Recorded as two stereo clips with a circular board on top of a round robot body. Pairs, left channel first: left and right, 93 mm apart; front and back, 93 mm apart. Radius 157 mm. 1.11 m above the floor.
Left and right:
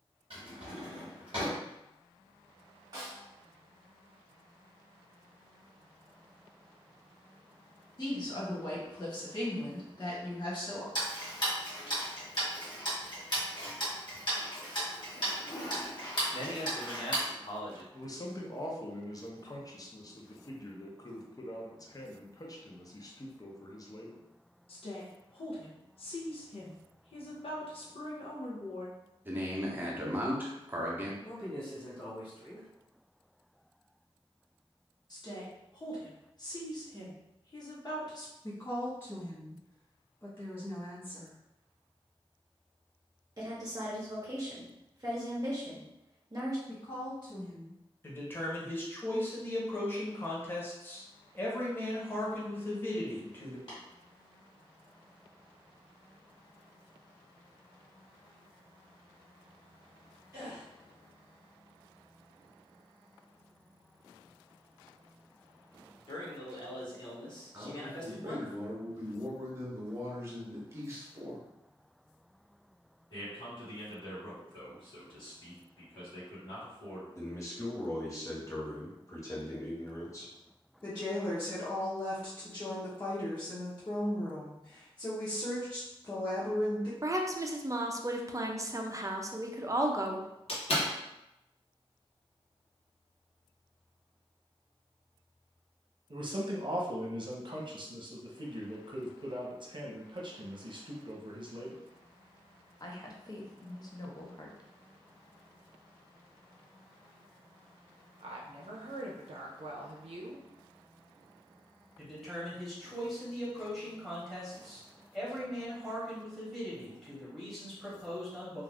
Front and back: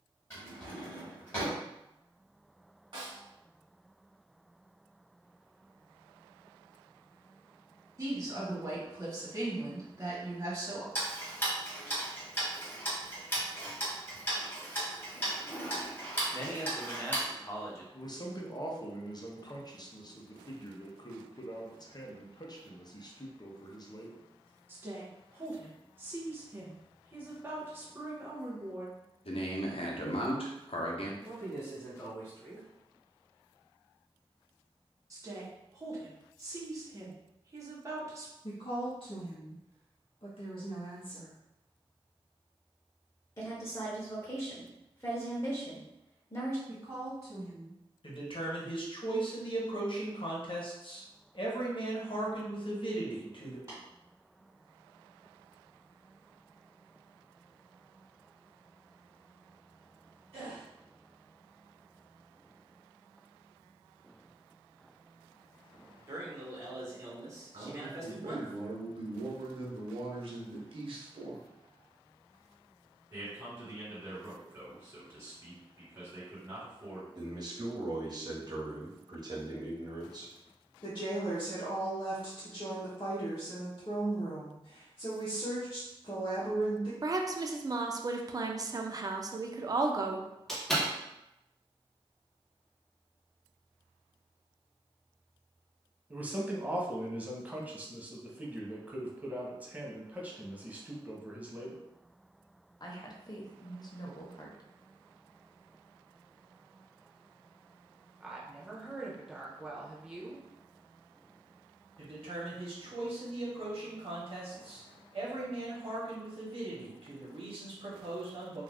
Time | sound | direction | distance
0.3 | a drawer | 60° right | 1.0 m
2.9 | a snare drum | 145° right | 0.9 m
8.0 | a woman speaking | 125° left | 1.6 m
10.9 | ticking | 65° left | 1.5 m
16.3 | a man speaking | 60° left | 0.8 m
17.9 | a man speaking | 40° left | 0.6 m
24.7 | a woman speaking | 110° left | 0.6 m
29.2 | a man speaking | 20° right | 0.7 m
31.2 | a man speaking | 60° left | 1.5 m
35.1 | a woman speaking | 130° left | 1.1 m
38.4 | a woman speaking | 30° left | 1.2 m
43.4 | a woman speaking | 50° right | 0.8 m
46.7 | a woman speaking | 125° left | 1.6 m
48.0 | a man speaking | 25° left | 1.0 m
53.7 | tapping | 125° left | 1.7 m
60.3 | a gasp | 150° right | 0.9 m
66.1 | a man speaking | 125° left | 1.3 m
67.5 | a man speaking | 150° right | 0.8 m
73.1 | a man speaking | 130° left | 1.5 m
77.2 | a man speaking | 140° left | 1.2 m
80.8 | a woman speaking | 40° left | 0.9 m
87.0 | a woman speaking | 140° right | 0.5 m
90.5 | a door slam | 85° left | 0.6 m
96.1 | a man speaking | 110° right | 0.9 m
102.8 | a woman speaking | 45° left | 0.6 m
108.2 | a woman speaking | 100° right | 0.5 m
112.0 | a man speaking | straight behind | 1.1 m